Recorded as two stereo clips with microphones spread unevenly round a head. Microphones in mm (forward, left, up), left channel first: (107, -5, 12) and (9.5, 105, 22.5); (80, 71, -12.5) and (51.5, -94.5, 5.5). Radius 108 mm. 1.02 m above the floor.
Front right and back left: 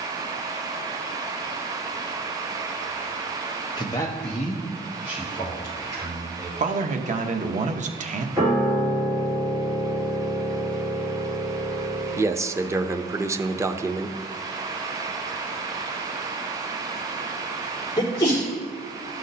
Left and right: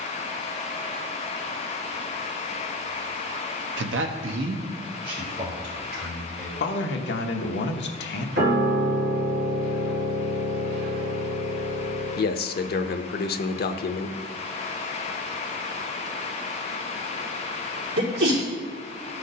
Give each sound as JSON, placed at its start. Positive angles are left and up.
{"t": 3.8, "sound": "a man speaking", "azimuth_deg": -105, "distance_m": 0.8}
{"t": 6.6, "sound": "a man speaking", "azimuth_deg": 95, "distance_m": 1.0}
{"t": 8.4, "sound": "a piano", "azimuth_deg": -150, "distance_m": 2.5}
{"t": 12.2, "sound": "a man speaking", "azimuth_deg": 60, "distance_m": 0.6}
{"t": 18.0, "sound": "a sneeze", "azimuth_deg": -120, "distance_m": 3.5}